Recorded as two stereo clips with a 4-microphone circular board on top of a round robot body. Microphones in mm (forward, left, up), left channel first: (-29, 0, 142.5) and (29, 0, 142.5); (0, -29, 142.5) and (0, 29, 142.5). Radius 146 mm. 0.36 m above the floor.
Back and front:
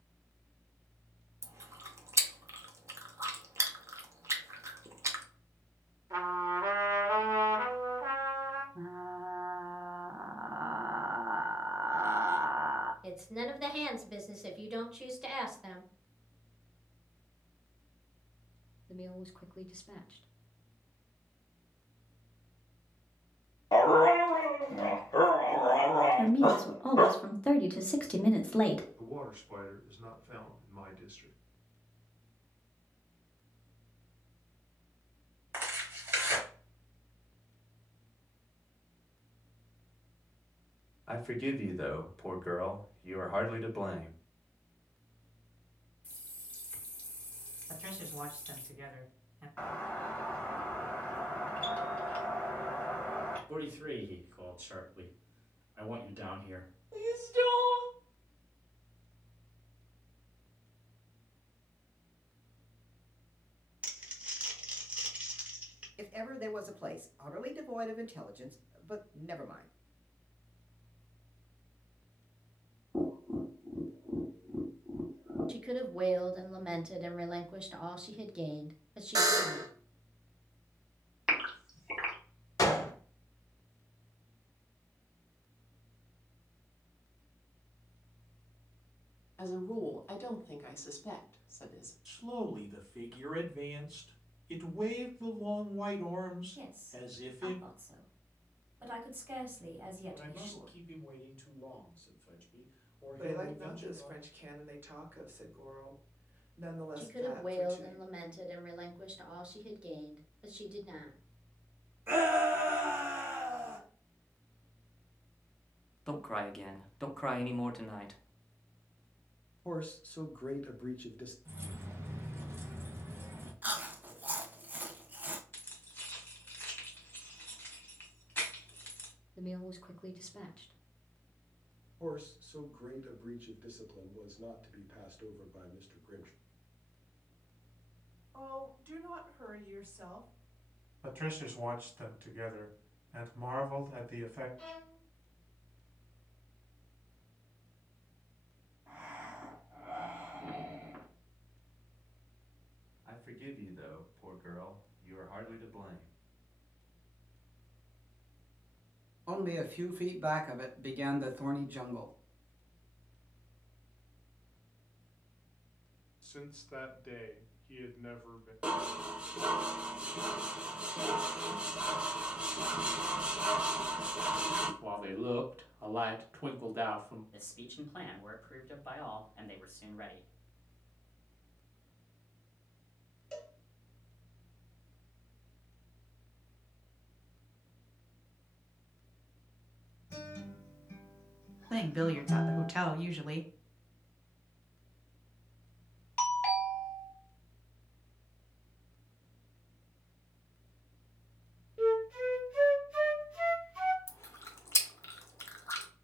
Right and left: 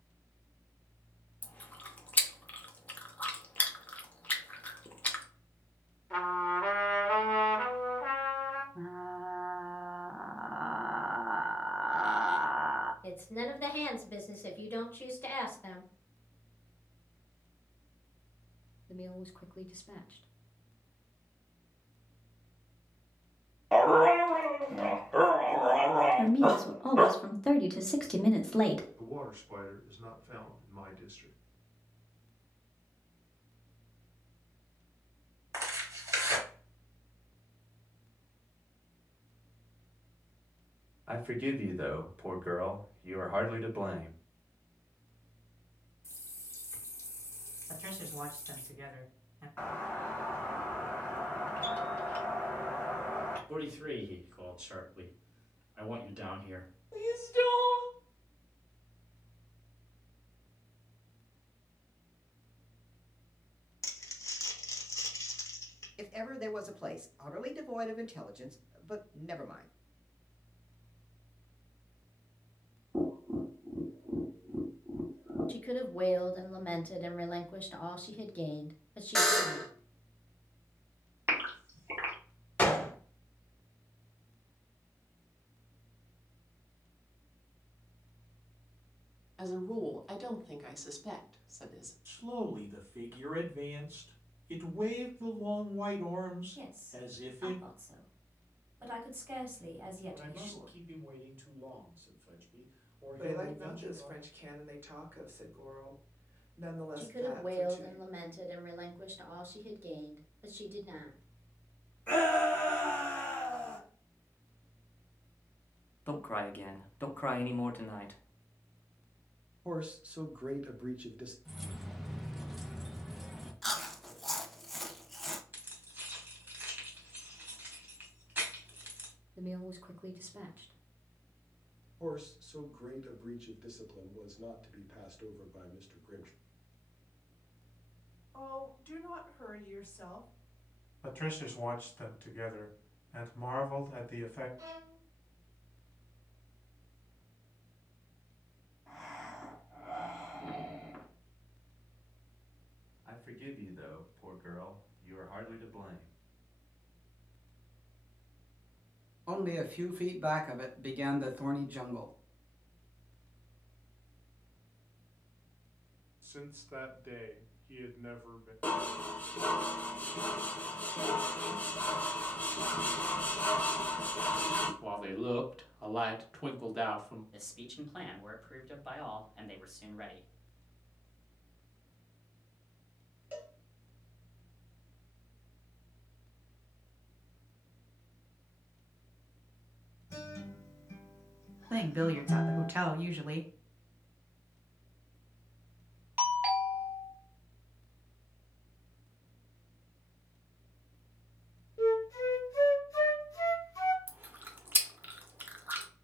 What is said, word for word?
It's none of the hands' business if you don't choose to ask them. The meal was quickly dispatched. Our meals were always from thirty to sixty minutes late. The water spider is not found in my district. I forgive you, though, poor girl. You are hardly to blame. Patricia's watched them together. forty-three, he called sharply. I want you down here. Please don't! If ever there was a place utterly devoid of intelligence, but never mind. She could have wailed and lamented and relinquished all she had gained, but she didn't. As a rule, I don't think I suspect, said Izzet. Slowly the figure advanced. It waved the long white arms. Yes, as if I it... thought so. But I could scarcely as yet be sure. I mustn't keep him waiting too long, said Fletchby. Or but I like not this French canon they talk of, said Goral. Nonetheless, she could have wailed and lamented and relinquished all she had gained, but she did not. Ah! Don't cry again. Don't cry any more tonight. Or so great a breach of dis... The meal was quickly dispatched. Or so great a breach of discipline was not to be passed over by Mister Grimshaw. Oh, do not hurry yourself. Patricius watched them together and marveled at the effect. I forgive you, though, poor girl. You are hardly to blame. Only a few feet back of it began the thorny jungle. Since that day, he had never been. While they looked, a light twinkled out from... The speech and plan were approved of by all, and they were soon ready. Playing billiards at the hotel, usually.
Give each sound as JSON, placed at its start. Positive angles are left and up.
{"t": 1.4, "sound": "chewing", "azimuth_deg": -30, "distance_m": 0.7}
{"t": 6.1, "sound": "a trumpet", "azimuth_deg": -20, "distance_m": 1.0}
{"t": 8.8, "sound": "frying", "azimuth_deg": 15, "distance_m": 0.5}
{"t": 13.0, "sound": "a woman speaking", "azimuth_deg": -75, "distance_m": 1.2}
{"t": 18.9, "sound": "a woman speaking", "azimuth_deg": -125, "distance_m": 0.9}
{"t": 23.7, "sound": "a dog barking", "azimuth_deg": 175, "distance_m": 0.5}
{"t": 26.2, "sound": "a woman speaking", "azimuth_deg": -155, "distance_m": 0.8}
{"t": 29.0, "sound": "a man speaking", "azimuth_deg": 55, "distance_m": 1.8}
{"t": 35.5, "sound": "tearing paper", "azimuth_deg": 55, "distance_m": 1.1}
{"t": 41.1, "sound": "a man speaking", "azimuth_deg": 105, "distance_m": 1.3}
{"t": 46.0, "sound": "a running tap", "azimuth_deg": -115, "distance_m": 1.0}
{"t": 47.7, "sound": "a man speaking", "azimuth_deg": 55, "distance_m": 1.7}
{"t": 49.6, "sound": "a doorbell", "azimuth_deg": -130, "distance_m": 1.9}
{"t": 53.5, "sound": "a man speaking", "azimuth_deg": 25, "distance_m": 1.7}
{"t": 56.9, "sound": "crying", "azimuth_deg": -45, "distance_m": 0.7}
{"t": 63.8, "sound": "crumpling", "azimuth_deg": -65, "distance_m": 0.8}
{"t": 66.0, "sound": "a man speaking", "azimuth_deg": 25, "distance_m": 0.9}
{"t": 72.9, "sound": "tapping", "azimuth_deg": 70, "distance_m": 1.5}
{"t": 75.5, "sound": "a woman speaking", "azimuth_deg": -60, "distance_m": 0.9}
{"t": 79.2, "sound": "a buzzer", "azimuth_deg": -10, "distance_m": 0.5}
{"t": 81.3, "sound": "a gasp", "azimuth_deg": 75, "distance_m": 1.5}
{"t": 82.6, "sound": "a gunshot", "azimuth_deg": -155, "distance_m": 0.6}
{"t": 89.4, "sound": "a woman speaking", "azimuth_deg": 180, "distance_m": 1.1}
{"t": 92.0, "sound": "a man speaking", "azimuth_deg": 80, "distance_m": 1.7}
{"t": 96.5, "sound": "a woman speaking", "azimuth_deg": 45, "distance_m": 1.7}
{"t": 100.1, "sound": "a man speaking", "azimuth_deg": 125, "distance_m": 1.4}
{"t": 103.2, "sound": "a woman speaking", "azimuth_deg": 50, "distance_m": 1.4}
{"t": 107.0, "sound": "a woman speaking", "azimuth_deg": 65, "distance_m": 1.3}
{"t": 112.1, "sound": "a shout", "azimuth_deg": -35, "distance_m": 1.8}
{"t": 116.1, "sound": "a man speaking", "azimuth_deg": -105, "distance_m": 0.9}
{"t": 119.7, "sound": "a man speaking", "azimuth_deg": 140, "distance_m": 0.9}
{"t": 121.5, "sound": "keys jangling", "azimuth_deg": 5, "distance_m": 0.7}
{"t": 123.6, "sound": "chewing", "azimuth_deg": -10, "distance_m": 0.6}
{"t": 125.5, "sound": "keys jangling", "azimuth_deg": 135, "distance_m": 1.3}
{"t": 129.4, "sound": "a woman speaking", "azimuth_deg": 120, "distance_m": 1.0}
{"t": 132.0, "sound": "a man speaking", "azimuth_deg": 25, "distance_m": 1.6}
{"t": 138.3, "sound": "a woman speaking", "azimuth_deg": -40, "distance_m": 1.4}
{"t": 141.0, "sound": "a man speaking", "azimuth_deg": -40, "distance_m": 1.6}
{"t": 144.6, "sound": "a violin", "azimuth_deg": 110, "distance_m": 0.7}
{"t": 148.9, "sound": "breathing", "azimuth_deg": 0, "distance_m": 1.3}
{"t": 153.1, "sound": "a man speaking", "azimuth_deg": 45, "distance_m": 1.8}
{"t": 159.3, "sound": "a man speaking", "azimuth_deg": 40, "distance_m": 1.0}
{"t": 166.2, "sound": "a man speaking", "azimuth_deg": 115, "distance_m": 1.0}
{"t": 168.6, "sound": "dishes clattering", "azimuth_deg": -55, "distance_m": 0.6}
{"t": 174.8, "sound": "a man speaking", "azimuth_deg": 5, "distance_m": 1.0}
{"t": 177.3, "sound": "a man speaking", "azimuth_deg": 175, "distance_m": 1.2}
{"t": 183.3, "sound": "a cowbell", "azimuth_deg": 115, "distance_m": 1.0}
{"t": 190.1, "sound": "a guitar", "azimuth_deg": -130, "distance_m": 1.1}
{"t": 191.7, "sound": "a woman speaking", "azimuth_deg": 80, "distance_m": 0.9}
{"t": 196.2, "sound": "a doorbell", "azimuth_deg": 130, "distance_m": 1.7}
{"t": 201.8, "sound": "a flute", "azimuth_deg": -70, "distance_m": 0.5}
{"t": 204.1, "sound": "chewing", "azimuth_deg": 145, "distance_m": 0.7}